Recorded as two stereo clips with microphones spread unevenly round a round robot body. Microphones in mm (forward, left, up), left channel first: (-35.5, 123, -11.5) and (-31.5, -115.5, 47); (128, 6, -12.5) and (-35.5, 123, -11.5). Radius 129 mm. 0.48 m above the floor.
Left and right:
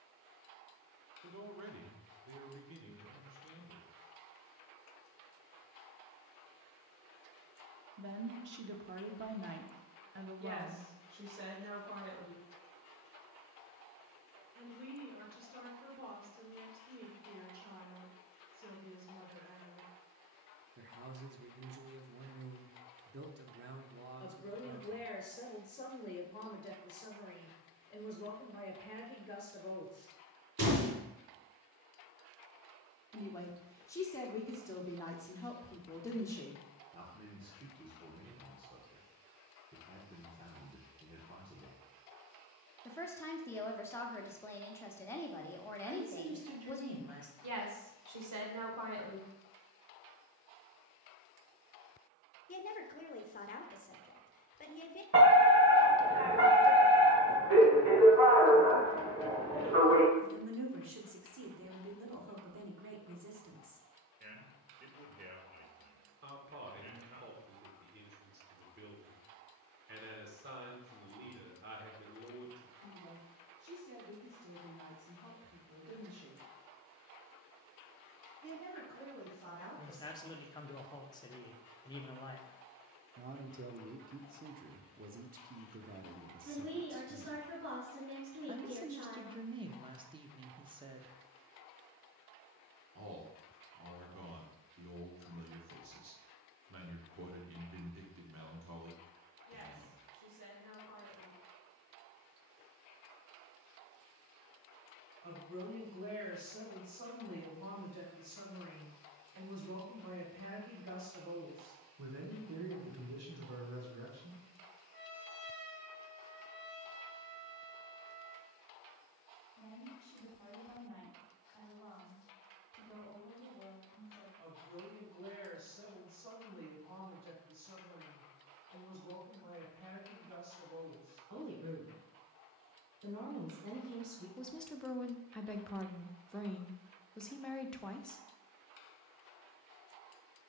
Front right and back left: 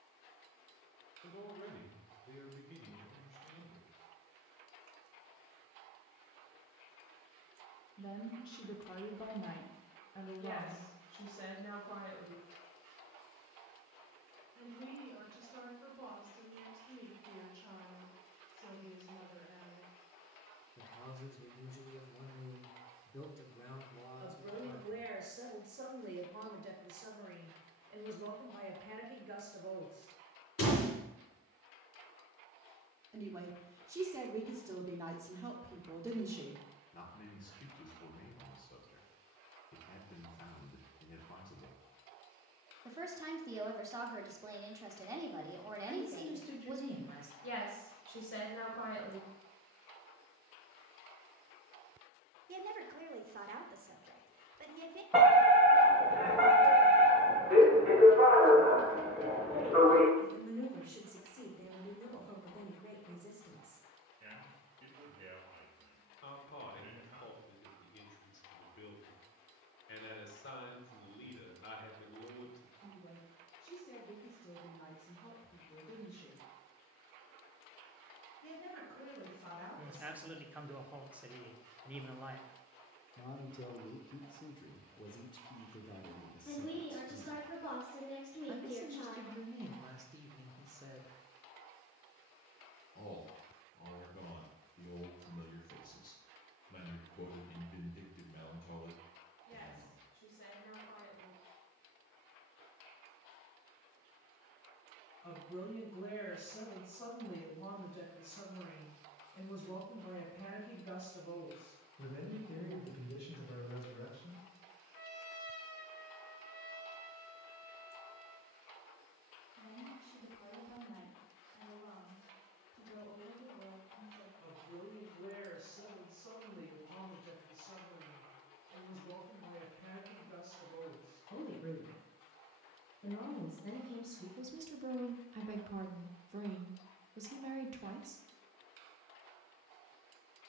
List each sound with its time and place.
1.2 s a man speaking: 60° right, 0.8 m; by 3.9 s 130° right, 1.7 m
8.0 s a woman speaking: 85° right, 0.7 m
10.4 s a woman speaking: 140° right, 2.5 m
14.6 s a woman speaking: 145° right, 1.8 m
20.8 s a man speaking: 95° right, 0.8 m
24.2 s a woman speaking: 135° left, 1.2 m
30.6 s a door slam: 40° right, 3 m
33.1 s a woman speaking: 90° left, 1.0 m
36.9 s a man speaking: 15° right, 0.9 m
42.9 s a woman speaking: 95° left, 0.9 m
45.9 s a woman speaking: 95° right, 1.7 m
47.4 s a woman speaking: 70° right, 1.5 m
52.5 s a woman speaking: 120° left, 1.0 m
55.1 s a fire alarm: 125° right, 3.5 m
60.2 s a woman speaking: 110° right, 1.3 m
64.2 s a man speaking: 150° right, 1.5 m
66.2 s a man speaking: 35° right, 1.2 m
72.8 s a woman speaking: 90° right, 1.4 m
78.4 s a woman speaking: 110° right, 3.5 m
79.8 s a man speaking: 65° left, 0.8 m
83.2 s a man speaking: 55° right, 0.7 m
86.5 s a woman speaking: 75° right, 1.6 m
88.5 s a woman speaking: 165° right, 0.7 m
93.0 s a man speaking: 70° right, 1.2 m
99.5 s a woman speaking: 75° right, 2.5 m
105.2 s a woman speaking: 105° right, 3 m
112.0 s a man speaking: 95° right, 1.9 m
114.9 s a trumpet: 95° right, 2 m
119.6 s a woman speaking: 170° right, 3.5 m
124.4 s a woman speaking: 160° right, 3 m
131.3 s a woman speaking: 85° right, 2.0 m
134.4 s a woman speaking: 150° left, 0.7 m